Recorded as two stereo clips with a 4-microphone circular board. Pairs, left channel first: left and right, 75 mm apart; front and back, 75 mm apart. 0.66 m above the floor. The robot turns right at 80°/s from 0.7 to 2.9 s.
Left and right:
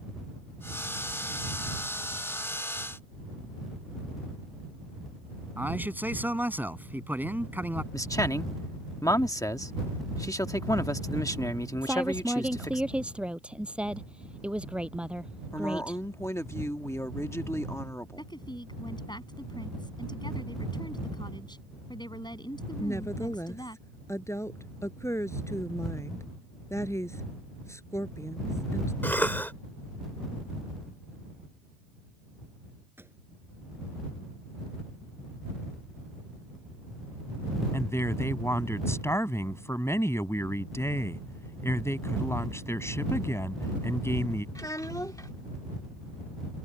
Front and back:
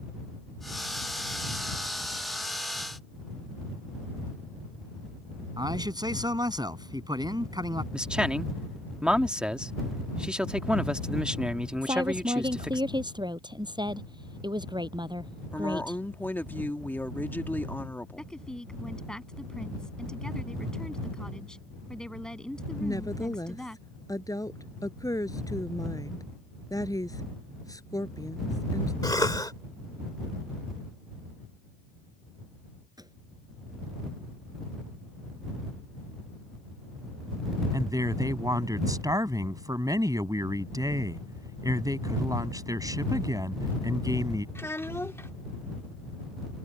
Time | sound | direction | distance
5.6 | a man speaking | 155° right | ?
7.9 | a man speaking | 105° left | ?
11.8 | a woman speaking | 165° right | ?
15.5 | a woman speaking | 55° left | ?
18.2 | a woman speaking | 80° left | ?
22.8 | a woman speaking | 40° left | ?
29.0 | a cough | 25° left | ?
33.0 | a pop | 150° right | ?
37.7 | a woman speaking | 140° left | ?
44.5 | a child speaking | 55° left | ?